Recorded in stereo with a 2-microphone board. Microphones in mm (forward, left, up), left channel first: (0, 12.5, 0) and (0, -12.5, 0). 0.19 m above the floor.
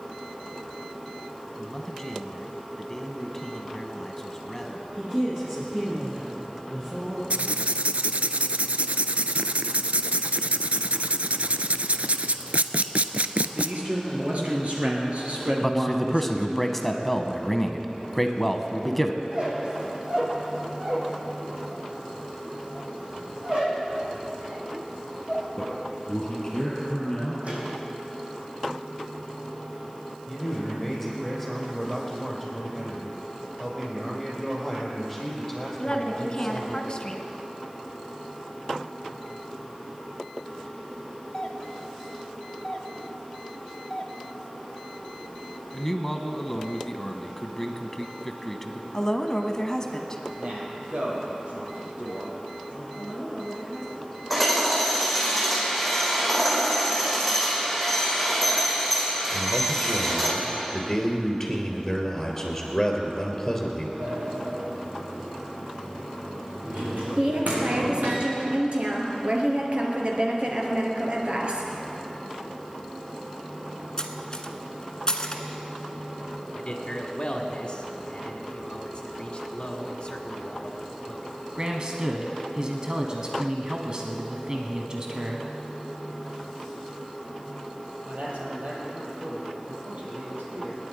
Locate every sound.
1.6 s a man speaking: 15° left (ahead or behind), 1.1 m
5.0 s a woman speaking: 20° right (ahead or behind), 6 m
7.3 s writing: 80° right, 0.6 m
13.5 s a man speaking: 55° right (ahead or behind), 4 m
15.6 s a man speaking: 10° left (ahead or behind), 1.0 m
19.2 s a squeak: 40° right (ahead or behind), 5 m
25.6 s a man speaking: 20° left (ahead or behind), 4 m
27.4 s a microwave: 55° right (ahead or behind), 5.5 m
30.3 s a man speaking: centre (ahead or behind), 5.5 m
35.8 s a woman speaking: 35° left (ahead or behind), 1.9 m
41.3 s a doorbell: 20° left (ahead or behind), 1.5 m
45.7 s a man speaking: 15° left (ahead or behind), 1.0 m
48.9 s a woman speaking: 30° left (ahead or behind), 1.2 m
50.4 s a man speaking: 70° right (ahead or behind), 6 m
53.0 s a woman speaking: 10° left (ahead or behind), 2.5 m
54.3 s hammering: centre (ahead or behind), 5.5 m
59.3 s a man speaking: 10° left (ahead or behind), 3 m
64.0 s a sliding door: 90° right, 4 m
67.2 s a woman speaking: 45° right (ahead or behind), 3 m
74.0 s cutlery clinking: 30° left (ahead or behind), 1.1 m
76.5 s a man speaking: 35° left (ahead or behind), 1.5 m
81.6 s a man speaking: 30° right (ahead or behind), 1.2 m
88.1 s a man speaking: 70° right (ahead or behind), 5 m